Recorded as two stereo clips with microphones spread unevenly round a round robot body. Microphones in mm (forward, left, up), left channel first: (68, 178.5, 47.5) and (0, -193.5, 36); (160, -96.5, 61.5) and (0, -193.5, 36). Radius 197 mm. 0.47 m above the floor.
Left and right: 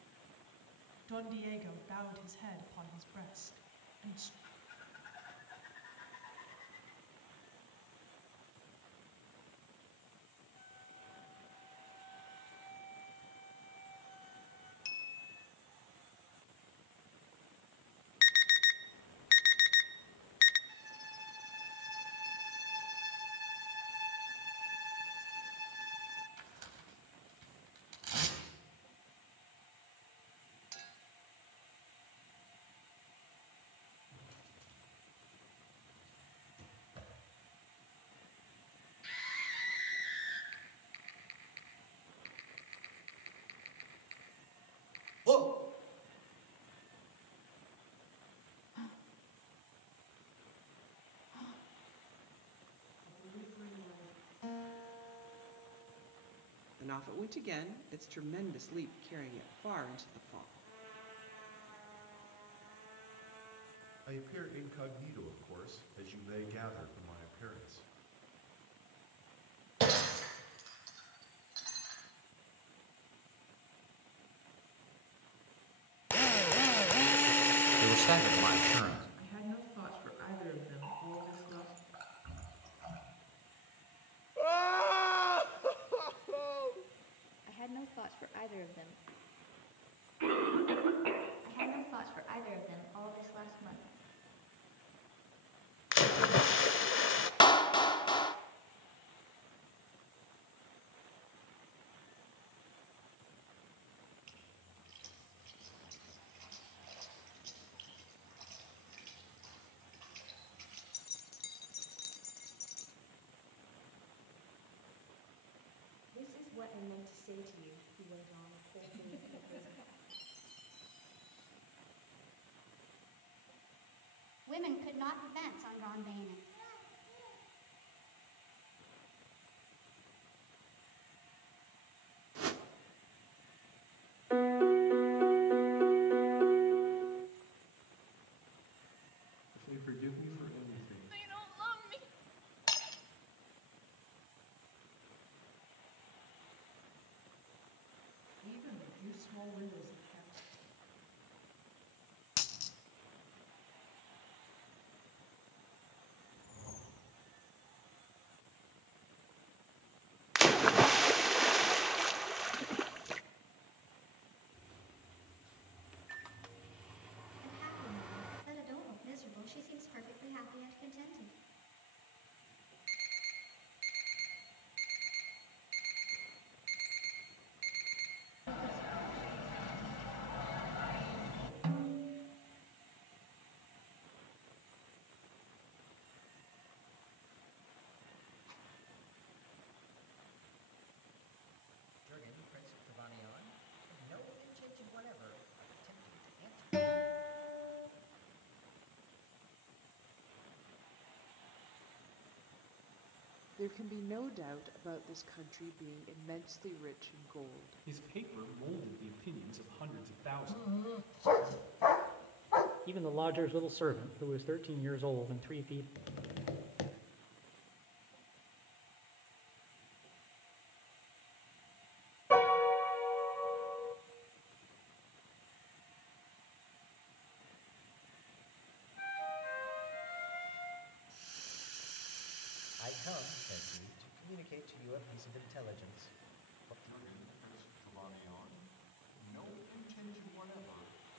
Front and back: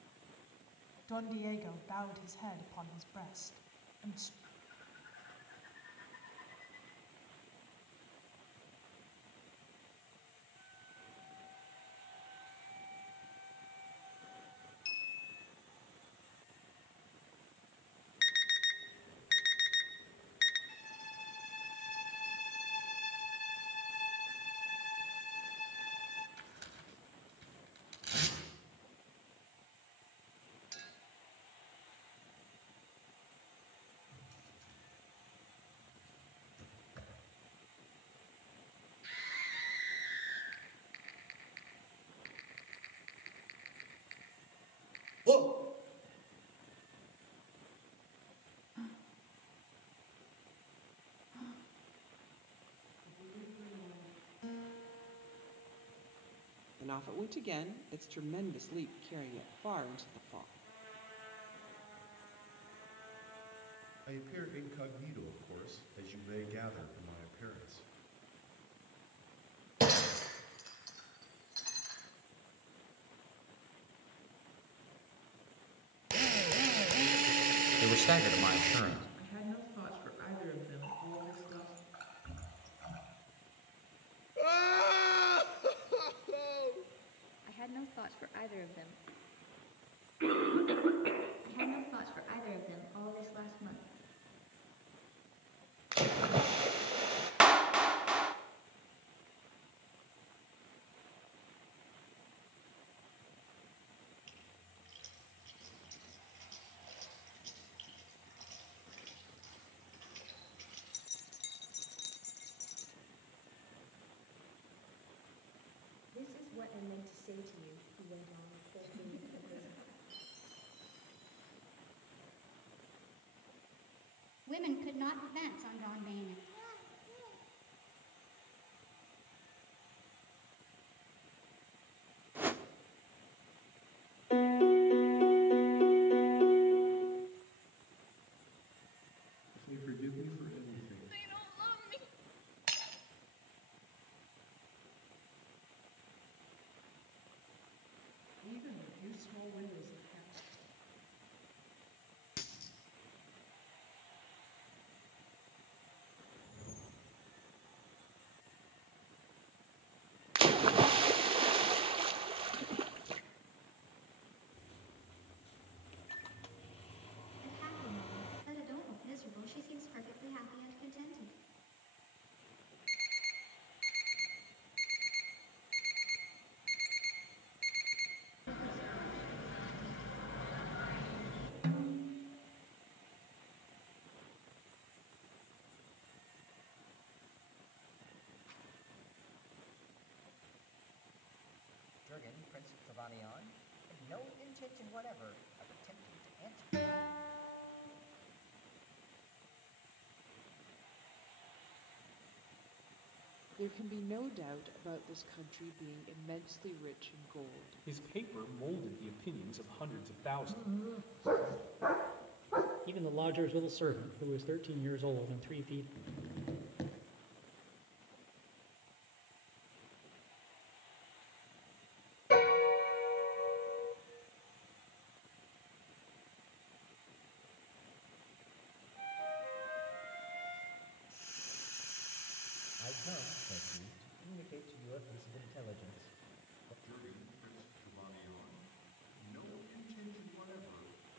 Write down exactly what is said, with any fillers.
Don Diego bowed his head upon his breast, and Whoa! Then off it went again, its tremendous leap carrying it far into the fog. I appear incognito, of course, as you may gather from my appearance. They were staggered at my assurance. I had no thoughts for either of them all this while. I had no thoughts for either of them. I had no thoughts for either of them all this last month. This is what I meant to say to you, he went on, poking into the prison. Women could not advance on drawn bayonets. If they forgive me for anything, they don't love me. Even the few small windows of heaven. Miserable, she seems perfectly happy and contented. Jurgen, Prince Travanion, had no intention whatever of attempting to answer. There can be no doubt about this country being immensely rich in gold. His paper molded the opinions of hundreds of thousands. Even the lodger's little servant, who was thirteen years old and three feet. I come, said he, to communicate to you a piece of intelligence. Jurgen, Prince Travanion, had no intention whatever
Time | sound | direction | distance
1.1 | a woman speaking | 45° right | 3.5 m
4.4 | a squeak | 65° left | 2.5 m
10.5 | a flute | 150° left | 3.5 m
14.8 | a clink | 40° left | 1.3 m
18.2 | an alarm | 55° left | 0.7 m
20.7 | a violin | 20° right | 2 m
26.4 | tearing paper | 140° right | 4 m
30.7 | a clink | 140° right | 2 m
34.1 | a drawer | 175° right | 4 m
39.0 | a scream | 170° left | 8.5 m
40.5 | typing on a keyboard | 175° right | 5 m
45.3 | a shout | 120° right | 2.5 m
48.8 | a gasp | 120° left | 3.5 m
53.0 | a woman speaking | 145° left | 5.5 m
54.4 | a guitar | 35° left | 1.3 m
56.8 | a woman speaking | 140° right | 1.5 m
60.6 | a trumpet | 155° right | 6.5 m
64.1 | a man speaking | 150° right | 3 m
69.8 | breaking glass | 105° right | 6 m
76.1 | a drill | 165° left | 0.5 m
77.8 | a man speaking | 150° right | 2 m
79.2 | a woman speaking | 160° right | 5.5 m
80.8 | a running tap | 130° right | 4.5 m
84.4 | crying | 5° right | 1.0 m
87.5 | a woman speaking | 15° left | 1.1 m
89.1 | a cough | 135° right | 6 m
91.4 | a woman speaking | 125° right | 5.5 m
95.9 | a splash | 140° left | 1.0 m
97.4 | a clap | 150° left | 1.1 m
104.3 | a splash | 150° right | 6.5 m
110.9 | keys jangling | 20° left | 1.0 m
116.1 | a woman speaking | 150° right | 2 m
118.8 | a giggle | 165° left | 9 m
120.1 | a chime | 170° left | 2.5 m
124.5 | a woman speaking | 110° right | 3.5 m
126.5 | a child speaking | 80° right | 7 m
132.3 | a whoosh | 85° right | 1.3 m
134.3 | a piano | 20° right | 0.9 m
139.6 | a man speaking | 55° left | 3.5 m
141.1 | crying | 10° right | 1.5 m
142.7 | breaking glass | 160° left | 0.9 m
148.4 | a woman speaking | 150° right | 4.5 m
150.3 | scissors | 120° right | 7 m
152.4 | a dropped coin | 65° left | 0.6 m
156.4 | a whoosh | 85° left | 2.5 m
160.3 | a splash | 170° left | 0.5 m
164.5 | a microwave | 15° right | 1.2 m
167.4 | a woman speaking | 165° right | 5 m
172.9 | an alarm | 110° right | 6.5 m
178.5 | a sliding door | 50° left | 3 m
181.6 | a snare drum | 130° right | 3.5 m
188.5 | a rattle | straight behind | 5 m
192.1 | a man speaking | 45° right | 3.5 m
196.7 | a guitar | 170° left | 3 m
203.6 | a woman speaking | 175° right | 0.9 m
207.9 | a man speaking | 55° right | 3 m
210.5 | a dog barking | 120° left | 1.0 m
212.9 | a man speaking | 175° left | 1.3 m
215.9 | tapping | 115° left | 0.9 m
222.3 | a piano | 5° right | 1.5 m
228.9 | a flute | 145° left | 5 m
231.1 | a hiss | 45° right | 2 m
232.8 | a man speaking | 100° left | 1.9 m
236.8 | a man speaking | 55° left | 3.5 m